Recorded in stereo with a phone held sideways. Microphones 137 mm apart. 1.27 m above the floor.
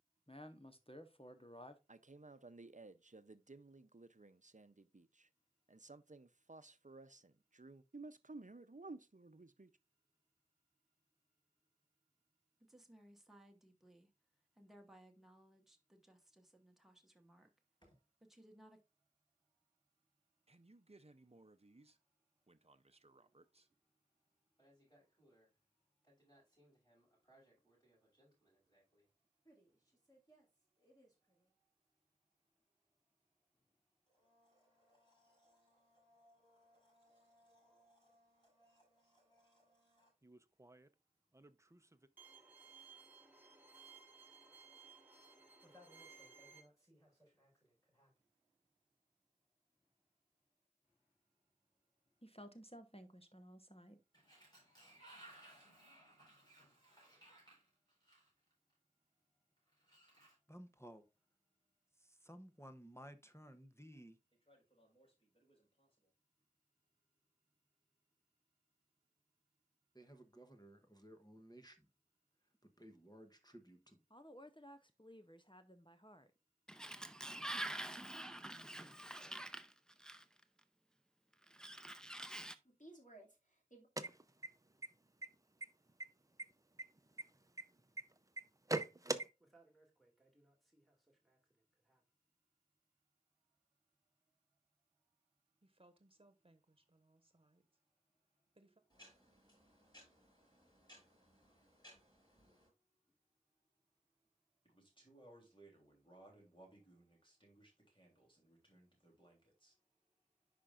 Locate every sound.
0.3 s a man speaking: 45° left (ahead or behind), 0.8 m
1.9 s a man speaking: 60° right (ahead or behind), 0.6 m
7.9 s a man speaking: 65° right (ahead or behind), 0.6 m
12.6 s a woman speaking: centre (ahead or behind), 1.1 m
17.8 s a thud: 35° left (ahead or behind), 6.5 m
20.5 s a man speaking: 45° right (ahead or behind), 0.6 m
24.6 s a man speaking: 30° left (ahead or behind), 6 m
29.4 s a woman speaking: 25° left (ahead or behind), 2 m
34.1 s a blender: 30° left (ahead or behind), 6.5 m
40.2 s a man speaking: 20° right (ahead or behind), 0.6 m
42.2 s a violin: 15° right (ahead or behind), 1.5 m
45.6 s a man speaking: 25° left (ahead or behind), 5.5 m
52.2 s a woman speaking: 45° left (ahead or behind), 1.0 m
54.1 s a sliding door: 30° left (ahead or behind), 4.5 m
60.5 s a man speaking: 20° left (ahead or behind), 0.8 m
64.3 s a man speaking: 40° left (ahead or behind), 5 m
70.0 s a man speaking: 30° left (ahead or behind), 1.0 m
74.1 s a woman speaking: 35° left (ahead or behind), 0.6 m
76.7 s a sliding door: 5° left (ahead or behind), 0.5 m
82.7 s a woman speaking: 65° left (ahead or behind), 2.5 m
84.0 s an alarm: 25° right (ahead or behind), 0.5 m
89.4 s a man speaking: centre (ahead or behind), 2 m
95.6 s a woman speaking: 40° right (ahead or behind), 1.1 m
98.9 s ticking: 30° left (ahead or behind), 6 m
104.7 s a man speaking: 40° left (ahead or behind), 3 m